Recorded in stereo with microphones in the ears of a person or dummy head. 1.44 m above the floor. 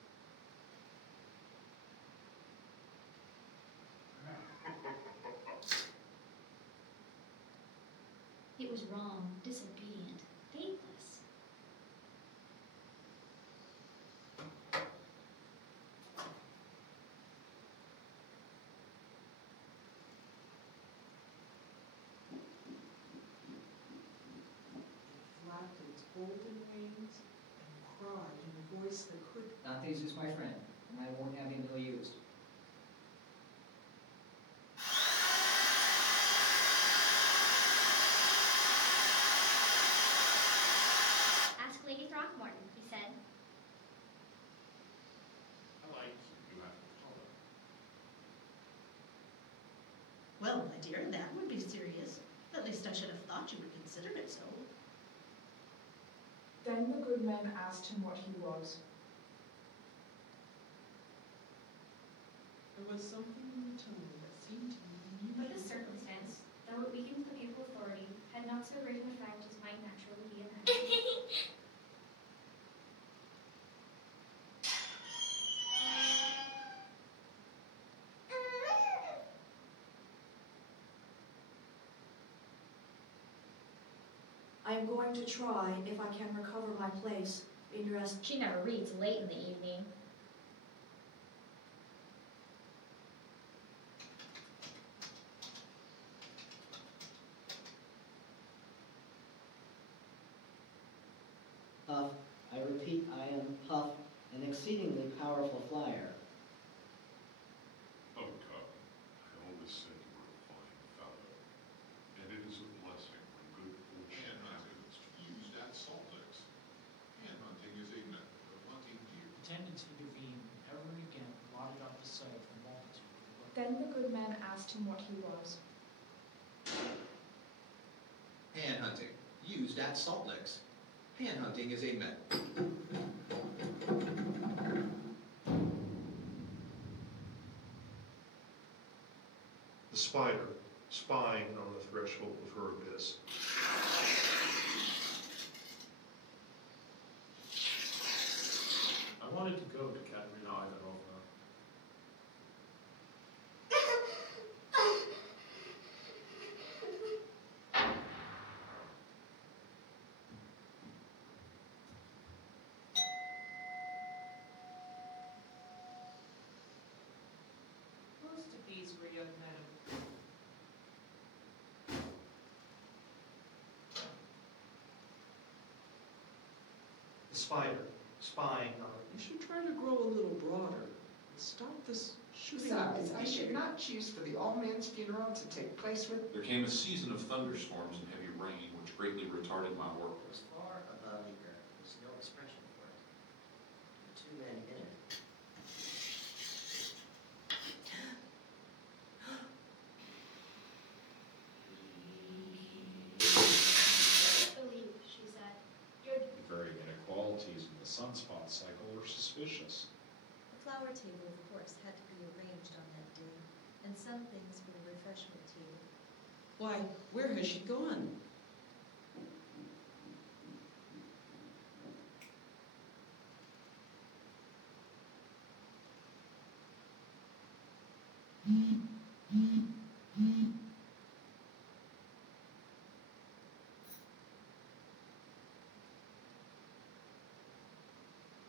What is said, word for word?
It was wrong, disobedient, faithless. It flapped its golden wings and cried in a voice that could... Anthesis, my friend, and I won't have him ill-used. Well, my dear, that would be serious. At least I should have thought you would consider it so. Then the good men asked him what he was. There was something in the tone that seemed to me... But this circumstance, though it weakened the papal authority, had not so great an effect as might naturally be imagined. I am going to try if I can recover my place in your est- She never reads late in the evening. Puff, I repeat, I am Puff, an exceedingly powerful flyer. Oh, Cotton, I always said you were a fine fellow, and it is a blessing. Handhunting is used at Salt Licks. Handhunting is ignorant of hunting deer. Attendants intervened and ever and again blotted out the sight of the multitude. Then the good man asked him what he was. Handhunting, used at Salt Licks. Handhunting is a method. The spider, spying on the threshold of her abyss. I wanted to go to Katerina Ivanovna. Most of these were young men. The spider, spying on it. You should try to grow a little broader. Stop this shooting. Besides, I should not choose for the all-man's funeral to take place with... There came a season of thunderstorms and heavy rain, which greatly retarded my work. It was far above the earth. There was no expression for it. There were two men in it. Believe, she said. You're... The very inequalities in the sunspot cycle were suspicious. The flower table, of course, had to be arranged on that day, and some things for the refreshment table. Why, where has she gone?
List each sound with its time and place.
4.1 s laughter: 5° right (ahead or behind), 1.6 m; by 5.5 s 50° left (ahead or behind), 1.6 m
5.6 s crushing: 55° right (ahead or behind), 0.6 m
8.6 s a woman speaking: 35° right (ahead or behind), 0.7 m
14.4 s a sliding door: 45° left (ahead or behind), 1.3 m
16.0 s a splash: 20° left (ahead or behind), 1.7 m
22.3 s tapping: 5° left (ahead or behind), 0.6 m
25.1 s a woman speaking: 65° right (ahead or behind), 0.7 m
29.6 s a man speaking: 15° left (ahead or behind), 0.9 m
34.8 s a drill: 15° left (ahead or behind), 0.6 m
41.6 s a woman speaking: 15° right (ahead or behind), 0.6 m
45.8 s a man speaking: 65° left (ahead or behind), 0.6 m
50.4 s a woman speaking: 60° left (ahead or behind), 0.5 m
56.6 s a woman speaking: 15° left (ahead or behind), 1.5 m
62.8 s a woman speaking: 50° right (ahead or behind), 0.7 m
65.4 s a woman speaking: 30° left (ahead or behind), 1.7 m
70.7 s a giggle: 25° left (ahead or behind), 1.1 m
74.6 s a squeak: 45° right (ahead or behind), 0.7 m
78.3 s a baby crying: 40° left (ahead or behind), 0.8 m
84.6 s a woman speaking: 15° right (ahead or behind), 1.4 m
88.2 s a woman speaking: 75° right (ahead or behind), 0.6 m
94.0 s typing on a keyboard: 15° left (ahead or behind), 1.5 m
101.9 s a man speaking: 30° left (ahead or behind), 0.8 m
108.2 s a man speaking: 10° right (ahead or behind), 1.2 m
114.1 s a man speaking: 40° left (ahead or behind), 1.7 m
119.3 s a man speaking: 20° left (ahead or behind), 0.6 m
123.5 s a woman speaking: 55° right (ahead or behind), 0.5 m
126.7 s a gunshot: 55° left (ahead or behind), 0.6 m
128.5 s a man speaking: 65° right (ahead or behind), 0.6 m
132.3 s a thud: 40° left (ahead or behind), 1.8 m
135.4 s an explosion: 75° left (ahead or behind), 0.6 m
139.9 s a man speaking: 65° right (ahead or behind), 0.6 m
143.3 s tearing paper: 30° left (ahead or behind), 1.5 m
149.2 s a man speaking: 50° left (ahead or behind), 0.8 m
153.7 s a gasp: 45° right (ahead or behind), 0.8 m
157.7 s an explosion: 35° left (ahead or behind), 1.8 m
160.3 s a cupboard door: 45° right (ahead or behind), 0.5 m
162.9 s a clink: 15° left (ahead or behind), 1.5 m
168.2 s a woman speaking: 70° left (ahead or behind), 0.8 m
169.9 s knocking: 50° left (ahead or behind), 1.4 m
173.9 s a microwave: 5° left (ahead or behind), 1.5 m
177.3 s a man speaking: centre (ahead or behind), 1.2 m
179.1 s a woman speaking: 70° right (ahead or behind), 0.5 m
182.5 s a woman speaking: 10° right (ahead or behind), 1.4 m
186.3 s a man speaking: 75° right (ahead or behind), 0.6 m
190.2 s a man speaking: 5° left (ahead or behind), 1.0 m
195.1 s writing: 65° left (ahead or behind), 1.0 m
197.8 s a gasp: 35° left (ahead or behind), 1.7 m
200.0 s singing: 10° right (ahead or behind), 0.8 m
203.2 s frying: 75° right (ahead or behind), 0.5 m
204.6 s a woman speaking: 5° right (ahead or behind), 1.1 m
206.3 s a man speaking: 35° left (ahead or behind), 1.3 m
210.5 s a woman speaking: 65° left (ahead or behind), 0.6 m
216.6 s a woman speaking: 55° left (ahead or behind), 0.6 m
219.1 s tapping: 15° right (ahead or behind), 0.8 m
222.2 s a finger snap: 40° left (ahead or behind), 0.7 m
228.4 s a phone buzzing: 15° right (ahead or behind), 1.3 m
233.8 s keys jangling: 50° left (ahead or behind), 1.3 m